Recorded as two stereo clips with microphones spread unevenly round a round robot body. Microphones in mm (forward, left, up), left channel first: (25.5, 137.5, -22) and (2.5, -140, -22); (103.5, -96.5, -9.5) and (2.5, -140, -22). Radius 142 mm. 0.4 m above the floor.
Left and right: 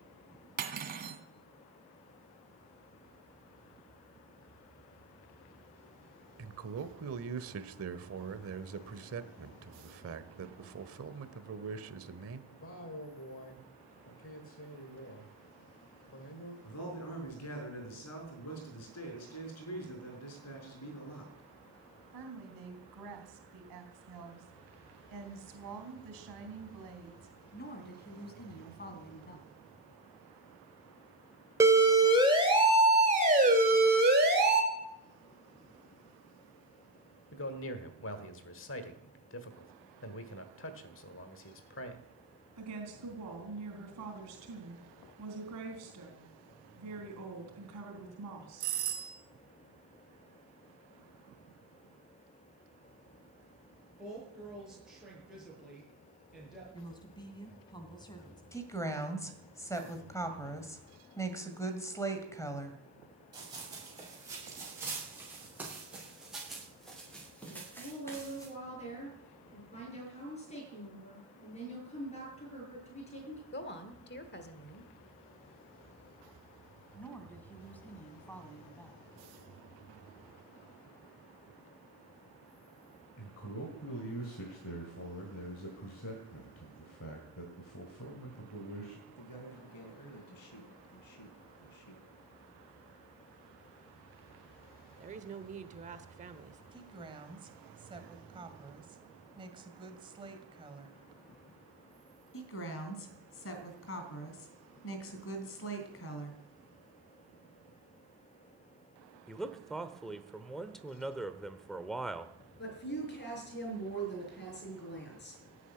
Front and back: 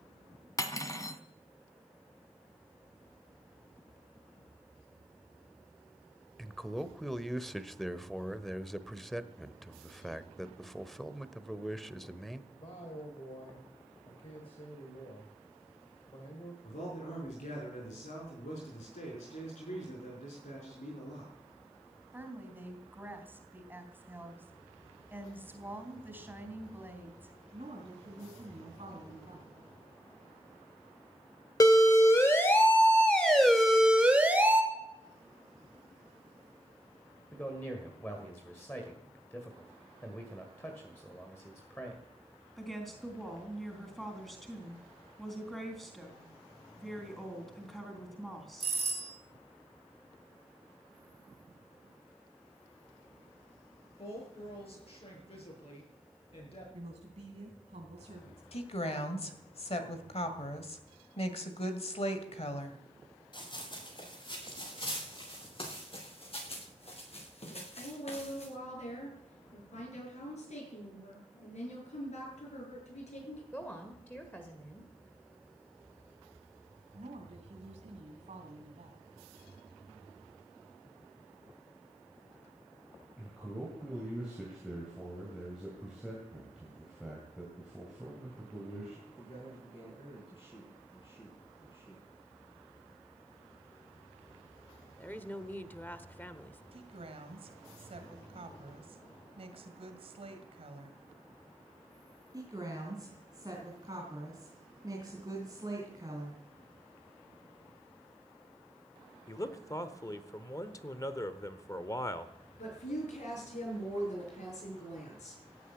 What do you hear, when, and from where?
0.6 s cutlery clinking: 35° right, 1.8 m
6.4 s a man speaking: 70° right, 1.2 m
12.5 s a man speaking: 65° left, 1.8 m
16.6 s a man speaking: 50° left, 5.5 m
22.1 s a woman speaking: 85° right, 4 m
27.5 s a woman speaking: 140° left, 2.5 m
31.6 s a siren: 20° right, 2 m; by 34.6 s 105° right, 2 m
37.3 s a man speaking: 100° left, 1.6 m
42.6 s a woman speaking: 65° right, 3.5 m
48.6 s a doorbell: 140° right, 5.5 m
54.0 s a woman speaking: 5° right, 8 m
56.7 s a woman speaking: 160° left, 2.5 m
58.5 s a woman speaking: 5° left, 2 m
63.3 s running footsteps: 20° right, 9.5 m; by 68.5 s 5° left, 6.5 m
67.5 s a woman speaking: 20° left, 8 m
73.5 s a woman speaking: 100° left, 1.4 m
76.9 s a woman speaking: 170° left, 2.5 m
83.2 s a man speaking: 115° left, 2 m
89.1 s a man speaking: 95° left, 4 m
95.0 s a woman speaking: 50° right, 1.1 m
96.7 s a woman speaking: 165° right, 1.8 m
102.3 s a woman speaking: 130° left, 2.5 m
109.3 s a man speaking: straight ahead, 0.9 m
112.6 s a woman speaking: 35° left, 5.5 m